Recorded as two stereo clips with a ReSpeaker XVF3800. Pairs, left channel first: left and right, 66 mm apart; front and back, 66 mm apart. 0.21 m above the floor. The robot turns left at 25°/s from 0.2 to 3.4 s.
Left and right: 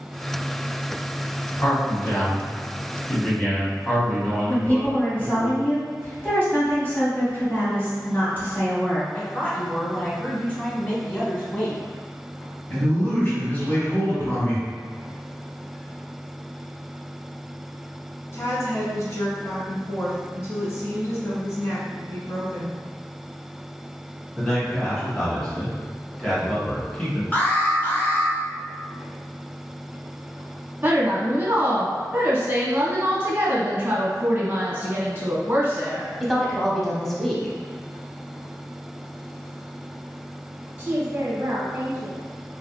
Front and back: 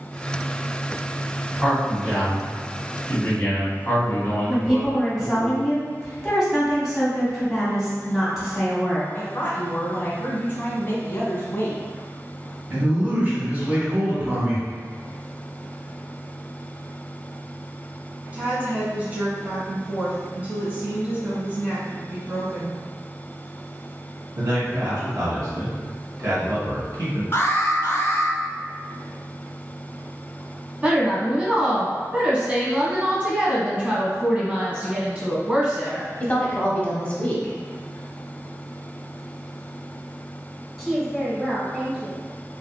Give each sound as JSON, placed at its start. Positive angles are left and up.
{"t": 1.6, "sound": "a man speaking", "azimuth_deg": 95, "distance_m": 1.8}
{"t": 4.5, "sound": "a woman speaking", "azimuth_deg": 95, "distance_m": 1.5}
{"t": 9.1, "sound": "a woman speaking", "azimuth_deg": 35, "distance_m": 1.3}
{"t": 12.7, "sound": "a man speaking", "azimuth_deg": 135, "distance_m": 1.8}
{"t": 18.3, "sound": "a woman speaking", "azimuth_deg": 120, "distance_m": 1.6}
{"t": 24.4, "sound": "a man speaking", "azimuth_deg": 170, "distance_m": 2.0}
{"t": 27.3, "sound": "an alarm", "azimuth_deg": 35, "distance_m": 0.9}
{"t": 30.8, "sound": "a woman speaking", "azimuth_deg": -125, "distance_m": 1.6}
{"t": 36.2, "sound": "a woman speaking", "azimuth_deg": 5, "distance_m": 1.0}
{"t": 40.8, "sound": "a woman speaking", "azimuth_deg": -110, "distance_m": 1.0}